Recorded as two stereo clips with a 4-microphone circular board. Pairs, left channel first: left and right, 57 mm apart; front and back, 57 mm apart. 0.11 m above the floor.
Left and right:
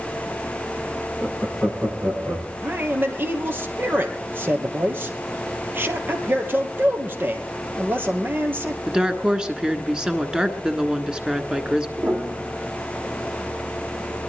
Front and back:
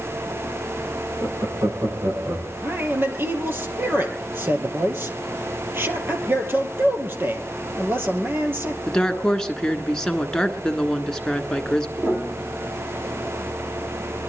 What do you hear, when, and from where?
1.2 s laughter: 170° right, 6 m; by 2.5 s 165° right, 6 m
2.6 s a man speaking: 135° right, 3 m
8.9 s a woman speaking: 50° right, 1.3 m
12.0 s a piano: 135° right, 6 m